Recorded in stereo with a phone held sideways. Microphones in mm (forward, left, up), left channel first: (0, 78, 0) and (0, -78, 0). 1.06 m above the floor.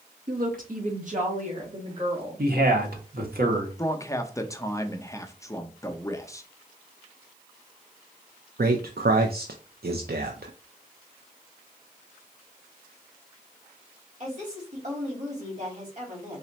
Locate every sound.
0.3 s a woman speaking: 65° right (ahead or behind), 1.7 m; by 2.4 s 40° right (ahead or behind), 2.5 m
2.4 s a man speaking: 80° right, 1.4 m
3.8 s a man speaking: 20° left (ahead or behind), 0.6 m
8.6 s a man speaking: 85° right, 0.5 m
14.2 s a woman speaking: 50° right (ahead or behind), 3 m